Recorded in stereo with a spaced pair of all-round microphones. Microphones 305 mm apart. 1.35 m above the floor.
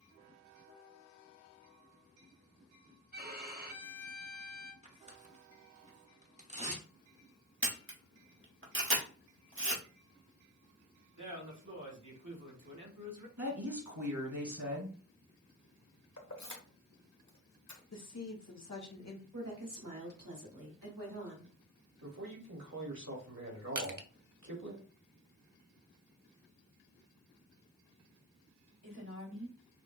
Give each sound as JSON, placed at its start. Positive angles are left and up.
{"t": 3.1, "sound": "a violin", "side_deg": -30, "distance_m": 0.7}
{"t": 4.8, "sound": "tearing paper", "side_deg": -25, "distance_m": 0.8}
{"t": 7.6, "sound": "a camera shutter", "side_deg": -40, "distance_m": 1.0}
{"t": 11.2, "sound": "a man speaking", "side_deg": -85, "distance_m": 1.4}
{"t": 13.4, "sound": "a woman speaking", "side_deg": -80, "distance_m": 2.0}
{"t": 16.2, "sound": "keys jangling", "side_deg": 65, "distance_m": 1.0}
{"t": 17.9, "sound": "a woman speaking", "side_deg": 60, "distance_m": 1.0}
{"t": 19.3, "sound": "a woman speaking", "side_deg": -80, "distance_m": 1.7}
{"t": 22.0, "sound": "a man speaking", "side_deg": -60, "distance_m": 1.5}
{"t": 23.8, "sound": "crushing", "side_deg": -80, "distance_m": 0.6}
{"t": 28.8, "sound": "a woman speaking", "side_deg": -60, "distance_m": 2.0}